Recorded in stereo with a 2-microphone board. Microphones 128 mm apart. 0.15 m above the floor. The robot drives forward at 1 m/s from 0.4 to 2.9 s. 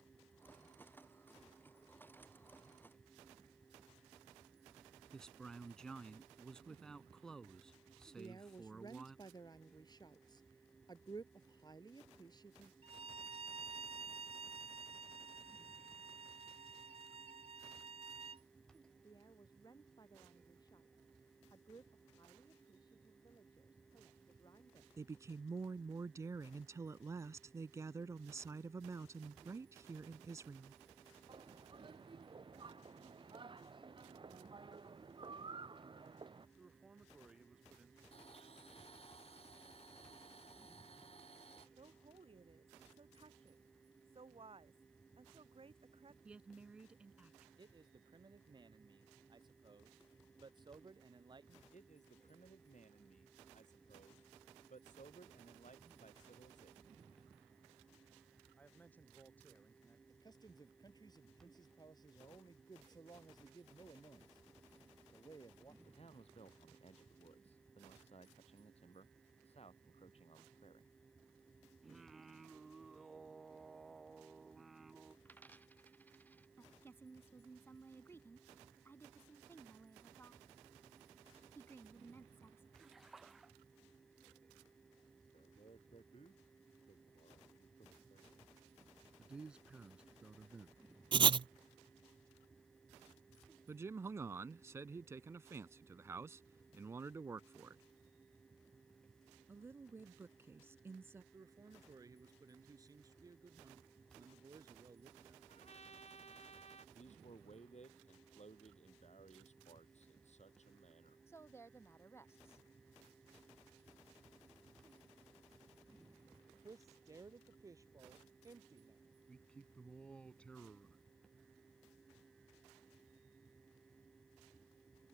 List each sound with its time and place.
5.1 s a man speaking: 5° left (ahead or behind)
8.2 s a woman speaking: 35° left (ahead or behind)
12.8 s a violin: 55° right (ahead or behind)
19.0 s a woman speaking: 30° left (ahead or behind)
25.0 s a woman speaking: 25° right (ahead or behind)
31.3 s a bird: 40° right (ahead or behind)
36.6 s a man speaking: 5° right (ahead or behind)
38.1 s a blender: 50° left (ahead or behind)
41.8 s a woman speaking: 45° right (ahead or behind)
46.2 s a woman speaking: 10° right (ahead or behind)
47.6 s a man speaking: 35° right (ahead or behind)
51.7 s a man speaking: 70° left (ahead or behind)
58.6 s a man speaking: 10° left (ahead or behind)
60.1 s a man speaking: 30° left (ahead or behind)
65.9 s a man speaking: 55° left (ahead or behind)
71.8 s singing: centre (ahead or behind)
75.2 s a dropped coin: 15° left (ahead or behind)
76.6 s a woman speaking: 20° left (ahead or behind)
82.8 s a splash: centre (ahead or behind)
85.3 s a man speaking: 55° left (ahead or behind)
89.2 s a man speaking: 10° right (ahead or behind)
91.1 s writing: 40° right (ahead or behind)
93.7 s a man speaking: 20° right (ahead or behind)
99.5 s a woman speaking: 20° right (ahead or behind)
101.3 s a man speaking: 30° right (ahead or behind)
105.5 s a trumpet: 55° left (ahead or behind)
107.0 s a man speaking: 60° left (ahead or behind)
111.3 s a woman speaking: 20° left (ahead or behind)
116.6 s a woman speaking: 25° right (ahead or behind)
119.3 s a man speaking: 10° left (ahead or behind)